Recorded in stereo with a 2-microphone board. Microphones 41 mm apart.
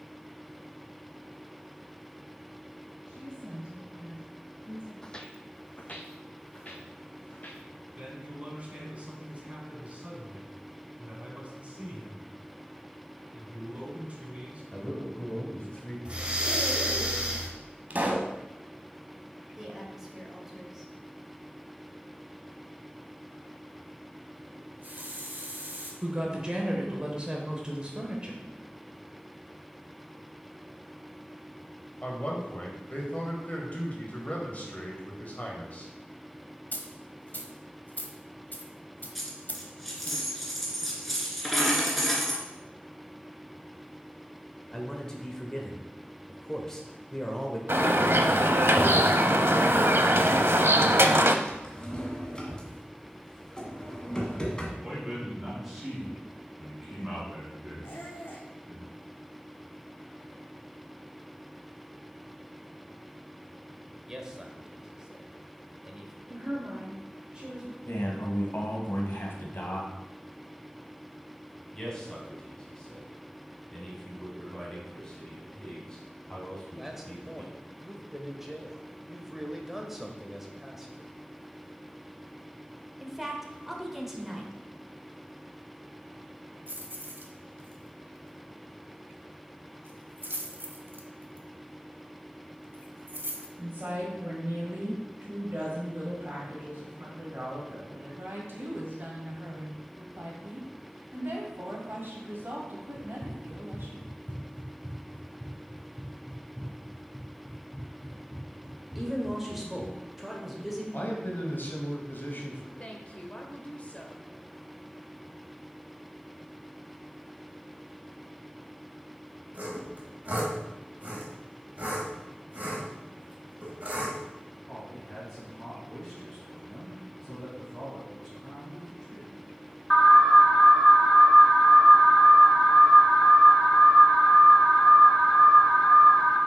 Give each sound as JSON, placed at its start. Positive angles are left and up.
{"t": 3.1, "sound": "a woman speaking", "side_deg": -25, "distance_m": 3.5}
{"t": 5.0, "sound": "footsteps", "side_deg": 15, "distance_m": 0.5}
{"t": 7.9, "sound": "a man speaking", "side_deg": -30, "distance_m": 2.5}
{"t": 14.7, "sound": "a man speaking", "side_deg": 30, "distance_m": 2.5}
{"t": 16.1, "sound": "breathing", "side_deg": -25, "distance_m": 1.3}
{"t": 17.9, "sound": "a pop", "side_deg": -45, "distance_m": 0.9}
{"t": 19.6, "sound": "a woman speaking", "side_deg": -5, "distance_m": 1.7}
{"t": 24.5, "sound": "a running tap", "side_deg": -50, "distance_m": 1.4}
{"t": 26.0, "sound": "a woman speaking", "side_deg": -25, "distance_m": 1.0}
{"t": 32.0, "sound": "a man speaking", "side_deg": 35, "distance_m": 1.9}
{"t": 36.7, "sound": "a dropped coin", "side_deg": 45, "distance_m": 0.9}
{"t": 39.1, "sound": "a dropped coin", "side_deg": 0, "distance_m": 1.6}
{"t": 44.7, "sound": "a man speaking", "side_deg": 10, "distance_m": 1.1}
{"t": 47.7, "sound": "a bird", "side_deg": -70, "distance_m": 0.6}
{"t": 51.5, "sound": "a drawer", "side_deg": 15, "distance_m": 1.8}
{"t": 54.8, "sound": "a man speaking", "side_deg": -5, "distance_m": 3.5}
{"t": 57.8, "sound": "a squeak", "side_deg": 65, "distance_m": 1.8}
{"t": 64.1, "sound": "a man speaking", "side_deg": -15, "distance_m": 1.0}
{"t": 66.3, "sound": "a woman speaking", "side_deg": -20, "distance_m": 1.4}
{"t": 67.9, "sound": "a man speaking", "side_deg": 65, "distance_m": 1.8}
{"t": 71.7, "sound": "a man speaking", "side_deg": 15, "distance_m": 2.5}
{"t": 76.8, "sound": "a man speaking", "side_deg": -10, "distance_m": 1.1}
{"t": 83.0, "sound": "a woman speaking", "side_deg": -5, "distance_m": 1.1}
{"t": 86.7, "sound": "keys jangling", "side_deg": -60, "distance_m": 1.1}
{"t": 93.6, "sound": "a woman speaking", "side_deg": -45, "distance_m": 2.0}
{"t": 97.9, "sound": "a woman speaking", "side_deg": -60, "distance_m": 1.8}
{"t": 103.0, "sound": "running footsteps", "side_deg": 60, "distance_m": 1.5}
{"t": 109.0, "sound": "a woman speaking", "side_deg": -5, "distance_m": 1.5}
{"t": 110.9, "sound": "a man speaking", "side_deg": 55, "distance_m": 1.6}
{"t": 112.8, "sound": "a woman speaking", "side_deg": 30, "distance_m": 1.0}
{"t": 119.5, "sound": "sawing", "side_deg": -40, "distance_m": 2.5}
{"t": 124.7, "sound": "a man speaking", "side_deg": 10, "distance_m": 3.5}
{"t": 129.9, "sound": "an alarm", "side_deg": 15, "distance_m": 2.0}